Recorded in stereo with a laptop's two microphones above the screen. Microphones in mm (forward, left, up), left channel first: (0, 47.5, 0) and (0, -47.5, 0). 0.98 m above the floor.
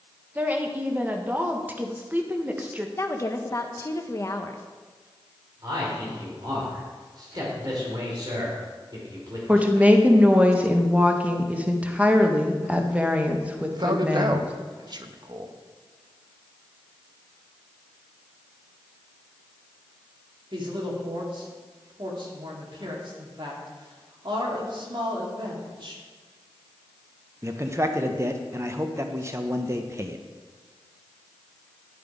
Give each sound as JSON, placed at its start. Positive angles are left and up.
{"t": 0.3, "sound": "a woman speaking", "side_deg": -20, "distance_m": 1.0}
{"t": 3.0, "sound": "a woman speaking", "side_deg": 30, "distance_m": 0.6}
{"t": 5.6, "sound": "a man speaking", "side_deg": -45, "distance_m": 3.0}
{"t": 9.5, "sound": "a woman speaking", "side_deg": -15, "distance_m": 0.7}
{"t": 13.7, "sound": "a man speaking", "side_deg": -50, "distance_m": 0.9}
{"t": 20.5, "sound": "a man speaking", "side_deg": -60, "distance_m": 2.0}
{"t": 27.4, "sound": "a man speaking", "side_deg": -30, "distance_m": 0.6}